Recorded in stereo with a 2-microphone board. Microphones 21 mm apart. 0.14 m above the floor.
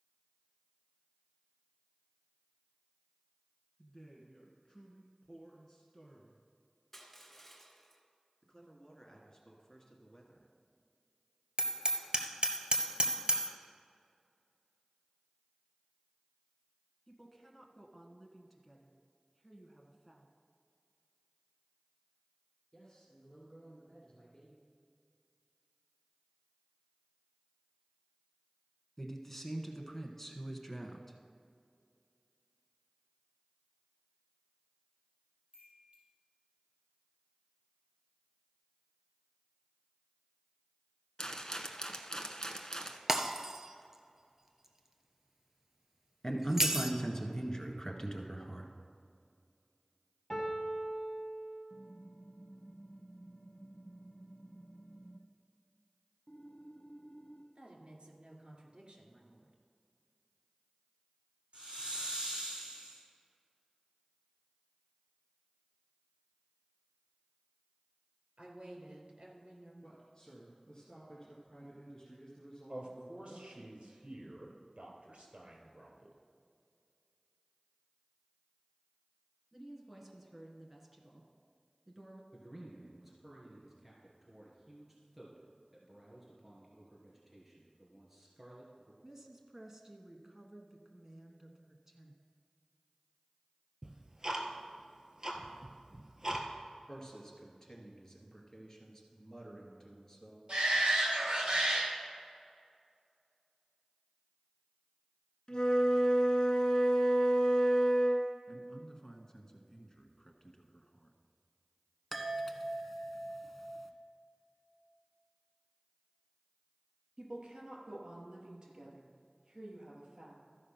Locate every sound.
3.8 s a man speaking: 5° left (ahead or behind), 1.7 m
6.9 s crushing: 5° left (ahead or behind), 2.0 m
8.4 s a man speaking: 30° left (ahead or behind), 1.9 m
11.6 s hammering: 55° right (ahead or behind), 1.3 m
17.1 s a woman speaking: 5° left (ahead or behind), 1.4 m
22.7 s a man speaking: 35° left (ahead or behind), 3 m
29.0 s a man speaking: 15° left (ahead or behind), 1.1 m
35.5 s a chime: 60° right (ahead or behind), 3.5 m
41.2 s a rattle: 35° left (ahead or behind), 0.8 m
43.1 s breaking glass: 20° right (ahead or behind), 0.8 m
46.2 s a man speaking: 25° left (ahead or behind), 1.4 m
50.3 s a piano: 20° left (ahead or behind), 2.5 m
51.7 s typing on a keyboard: 75° left (ahead or behind), 1.8 m
57.5 s a woman speaking: 50° right (ahead or behind), 1.9 m
61.5 s a hiss: 55° right (ahead or behind), 3.5 m
68.4 s a woman speaking: 50° right (ahead or behind), 3 m
69.8 s a man speaking: 30° left (ahead or behind), 1.9 m
72.7 s a man speaking: 55° right (ahead or behind), 2.5 m
79.5 s a woman speaking: centre (ahead or behind), 1.8 m
82.3 s a man speaking: 5° right (ahead or behind), 2.5 m
89.0 s a woman speaking: 20° right (ahead or behind), 1.2 m
93.8 s ticking: 25° right (ahead or behind), 1.3 m
96.9 s a man speaking: 25° left (ahead or behind), 2.5 m
100.5 s a shout: 50° right (ahead or behind), 2.5 m
105.5 s a flute: 45° left (ahead or behind), 0.9 m
108.5 s a man speaking: 30° left (ahead or behind), 1.2 m
112.1 s a chime: 5° left (ahead or behind), 0.7 m
117.2 s a woman speaking: 40° right (ahead or behind), 2.5 m